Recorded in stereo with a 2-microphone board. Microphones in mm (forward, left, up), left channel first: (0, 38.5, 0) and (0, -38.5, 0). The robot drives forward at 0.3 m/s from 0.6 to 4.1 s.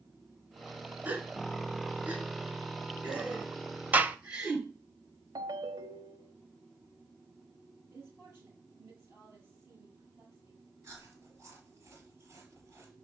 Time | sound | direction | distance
1.1 | a gasp | 20° right (ahead or behind) | 2.0 m
3.9 | a gunshot | 20° right (ahead or behind) | 1.0 m
5.3 | a ringtone | 65° right (ahead or behind) | 0.9 m
7.9 | a woman speaking | 35° right (ahead or behind) | 8.5 m
10.8 | chewing | 35° right (ahead or behind) | 4.5 m